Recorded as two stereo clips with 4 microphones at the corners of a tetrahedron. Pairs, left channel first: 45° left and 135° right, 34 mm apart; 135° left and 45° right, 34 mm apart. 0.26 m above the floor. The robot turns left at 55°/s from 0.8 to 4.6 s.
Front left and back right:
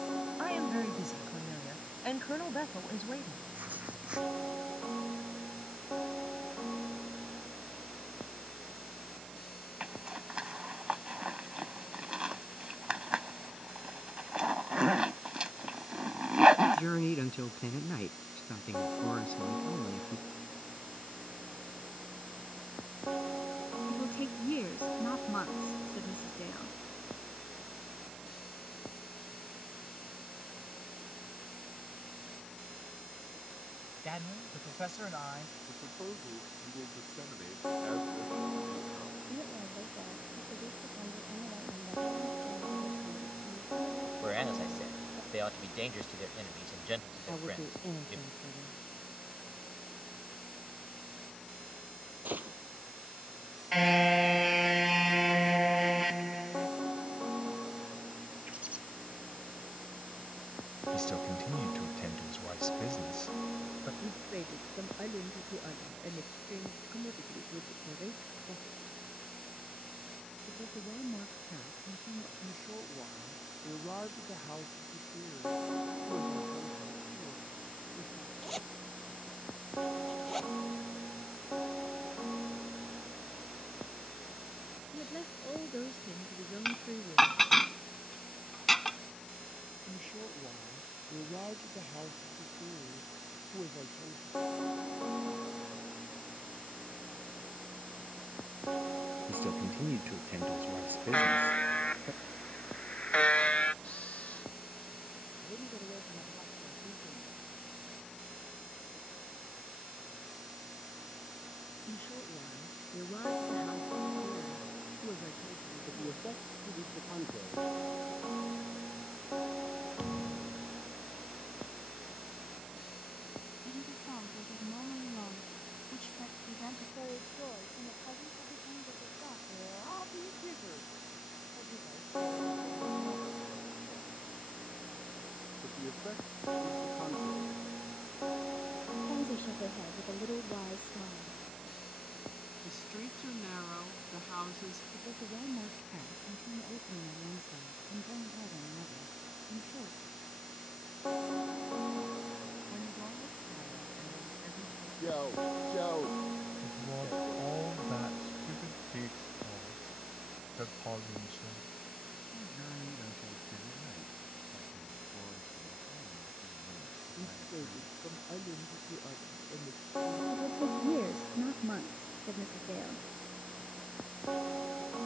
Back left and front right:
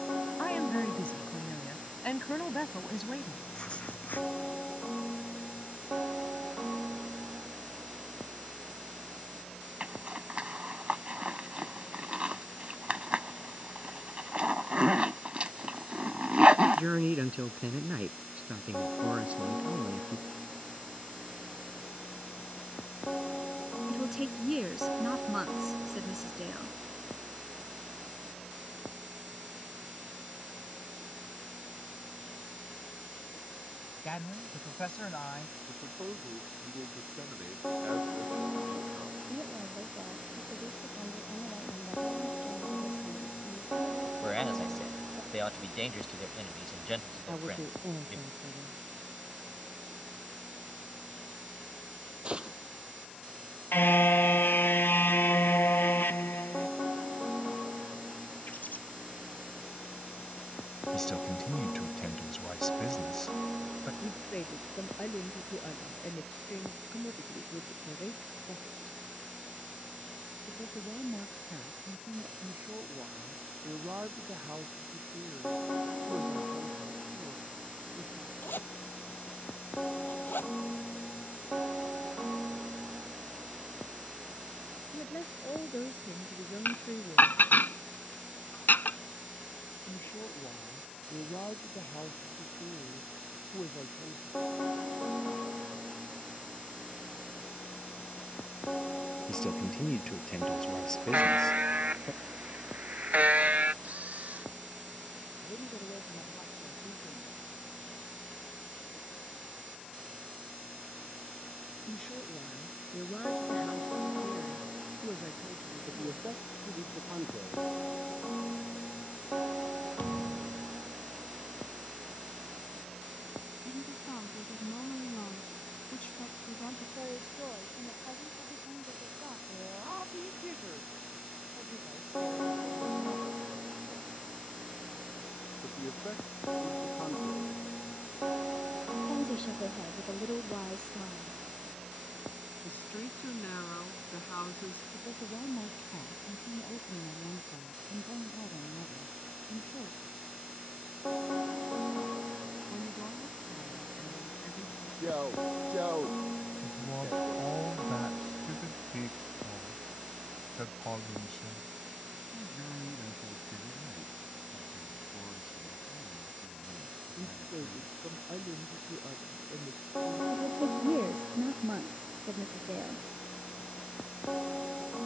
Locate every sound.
0.4 s a woman speaking: 165° left; by 3.4 s 20° left
3.5 s writing: 160° right; by 4.3 s 155° left
9.8 s a zipper: 85° right
16.6 s a man speaking: 5° right
23.9 s a woman speaking: 30° left
34.0 s a man speaking: 135° left
35.7 s a man speaking: 65° right
39.3 s a woman speaking: 100° right
44.2 s a man speaking: 165° right
47.3 s a woman speaking: 20° right
52.2 s a gunshot: 105° right
53.7 s a car horn: 135° left
58.5 s a bird: 170° left
60.9 s a man speaking: 70° left
64.0 s a woman speaking: 175° right
70.5 s a woman speaking: 15° left
72.4 s a woman speaking: 30° right
78.4 s a zipper: 125° left
84.9 s a woman speaking: 125° left
86.7 s dishes clattering: 125° left
89.9 s a woman speaking: 140° left
99.3 s a man speaking: 155° right
101.1 s a buzzer: 5° right
103.8 s a camera shutter: straight ahead
105.4 s a woman speaking: 130° left
111.9 s a woman speaking: 60° left
115.9 s a man speaking: 45° right
120.0 s a thud: 165° left
123.7 s a woman speaking: 95° left
127.0 s a woman speaking: 15° left
129.5 s a woman speaking: 30° left
135.6 s a man speaking: 100° left
139.1 s a woman speaking: 70° left
142.6 s a woman speaking: 130° left
144.9 s a woman speaking: 160° left
152.7 s a woman speaking: 160° left
155.0 s a man speaking: 5° right
156.6 s a man speaking: 175° right
162.3 s a man speaking: 25° left
167.2 s a woman speaking: 20° right
170.3 s a woman speaking: 75° right